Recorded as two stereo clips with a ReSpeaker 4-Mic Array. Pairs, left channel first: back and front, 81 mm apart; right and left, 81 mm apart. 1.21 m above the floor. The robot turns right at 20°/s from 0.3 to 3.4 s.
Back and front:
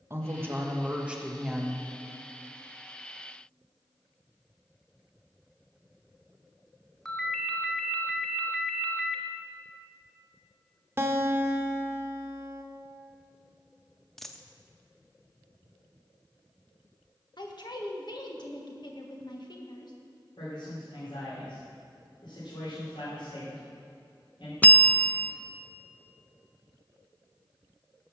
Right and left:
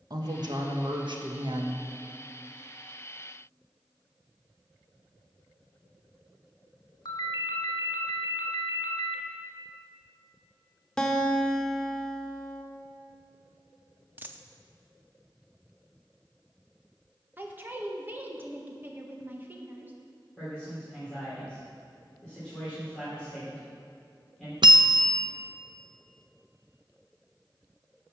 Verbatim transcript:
Uncle John emerged again. I've tried in vain to make a figure with my fingers. Ferguson's anxieties. The situation flatly stated. And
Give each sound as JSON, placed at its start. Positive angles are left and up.
{"t": 0.1, "sound": "a woman speaking", "azimuth_deg": 60, "distance_m": 1.3}
{"t": 7.0, "sound": "a ringtone", "azimuth_deg": -100, "distance_m": 1.7}
{"t": 11.0, "sound": "a guitar", "azimuth_deg": -15, "distance_m": 0.9}
{"t": 14.2, "sound": "a dropped coin", "azimuth_deg": 100, "distance_m": 0.7}
{"t": 17.4, "sound": "a man speaking", "azimuth_deg": 155, "distance_m": 1.5}
{"t": 20.4, "sound": "a man speaking", "azimuth_deg": -175, "distance_m": 4.0}
{"t": 24.6, "sound": "a bell", "azimuth_deg": 110, "distance_m": 0.6}